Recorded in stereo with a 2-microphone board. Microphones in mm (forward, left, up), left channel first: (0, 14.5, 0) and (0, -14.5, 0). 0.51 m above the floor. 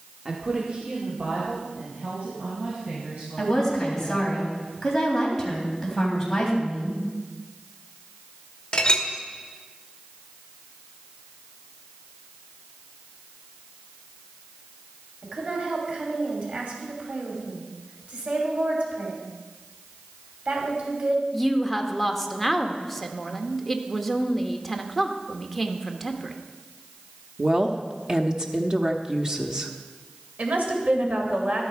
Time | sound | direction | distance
0.2 | a woman speaking | 15° right (ahead or behind) | 1.2 m
3.4 | a woman speaking | 10° left (ahead or behind) | 3.5 m
8.7 | a clink | 30° left (ahead or behind) | 1.1 m
15.2 | a woman speaking | 55° right (ahead or behind) | 3 m
21.3 | a woman speaking | 5° left (ahead or behind) | 1.0 m
27.4 | a woman speaking | 25° right (ahead or behind) | 0.8 m
30.4 | a woman speaking | 65° right (ahead or behind) | 2.5 m